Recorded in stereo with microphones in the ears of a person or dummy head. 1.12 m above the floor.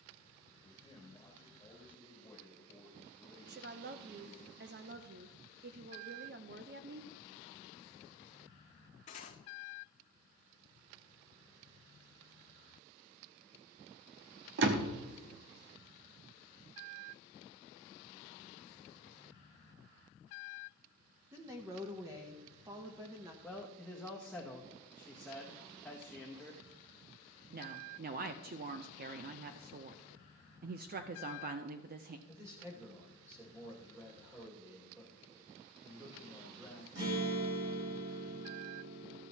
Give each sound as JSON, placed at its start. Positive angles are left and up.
{"t": 0.6, "sound": "a man speaking", "side_deg": 10, "distance_m": 2.5}
{"t": 3.5, "sound": "a woman speaking", "side_deg": -50, "distance_m": 0.8}
{"t": 9.1, "sound": "cutlery clinking", "side_deg": 45, "distance_m": 1.0}
{"t": 14.6, "sound": "a door slam", "side_deg": -70, "distance_m": 1.1}
{"t": 21.3, "sound": "a woman speaking", "side_deg": -15, "distance_m": 0.9}
{"t": 23.4, "sound": "a man speaking", "side_deg": 0, "distance_m": 1.0}
{"t": 27.5, "sound": "a woman speaking", "side_deg": -45, "distance_m": 0.5}
{"t": 32.3, "sound": "a man speaking", "side_deg": -15, "distance_m": 3.0}
{"t": 37.0, "sound": "a guitar", "side_deg": -60, "distance_m": 2.5}